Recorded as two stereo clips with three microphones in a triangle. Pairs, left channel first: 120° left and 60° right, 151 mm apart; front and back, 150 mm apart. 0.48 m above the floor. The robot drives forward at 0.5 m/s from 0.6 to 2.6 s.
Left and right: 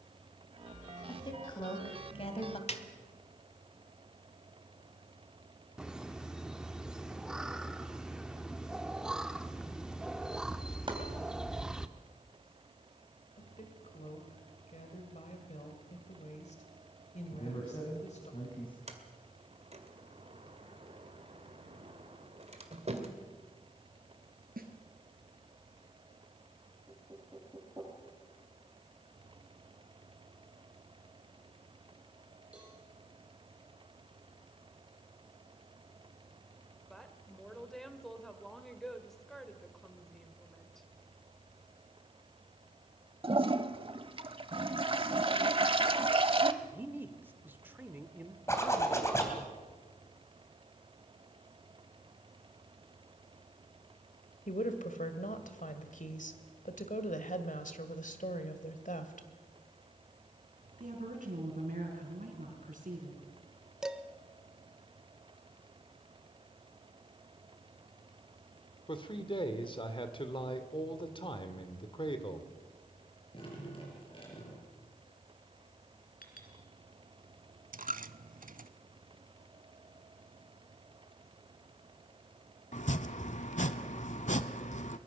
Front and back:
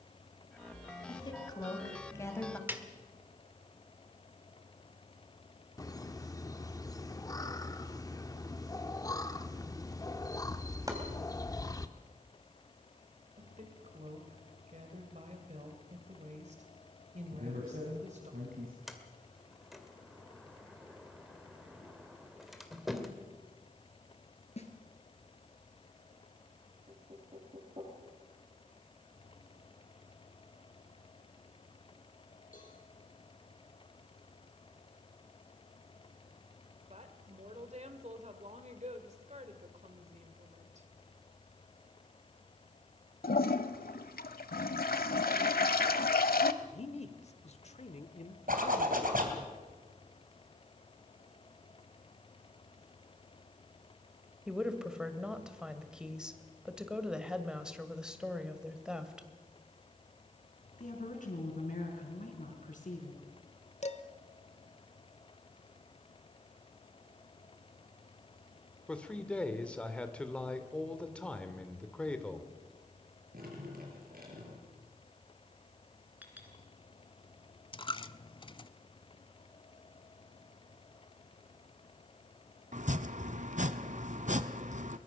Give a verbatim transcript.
A thick cloak gathered by a thick cloak gathered by a belt at the waist, in number seven, twenty. But mortal damsels have long ago discarded the clumsy implement. What he needs is training in He would have preferred not to find the keys, but to go to the headmaster with a story of their theft. The Aboriginal of America might not perceive it. For three days I had to lie all the time in the cradle.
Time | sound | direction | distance
1.1 | a woman speaking | 60° left | 3 m
2.7 | a snare drum | 110° left | 1.4 m
5.8 | laughter | 20° left | 0.8 m
10.9 | chopping | 115° right | 3.5 m
13.4 | a woman speaking | 150° left | 2.5 m
17.3 | a man speaking | 175° left | 3.5 m
18.9 | a sliding door | 90° right | 2 m
24.6 | a snare drum | 45° right | 2.5 m
26.9 | knocking | 135° right | 6 m
32.5 | a cowbell | 20° left | 7.5 m
36.9 | a woman speaking | 155° right | 1.8 m
43.2 | a toilet flushing | 5° right | 0.8 m
46.6 | a man speaking | 15° left | 1.1 m
48.5 | a zipper | 170° right | 3 m
54.5 | a woman speaking | 95° left | 1.9 m
60.8 | a woman speaking | 30° right | 5 m
63.8 | dishes clattering | 25° left | 1.2 m
68.9 | a man speaking | 80° left | 1.6 m
73.3 | dripping | 175° left | 6 m
76.2 | a clink | 100° left | 3 m
77.7 | a dropped coin | 55° right | 0.6 m
82.7 | chopping | 150° left | 0.8 m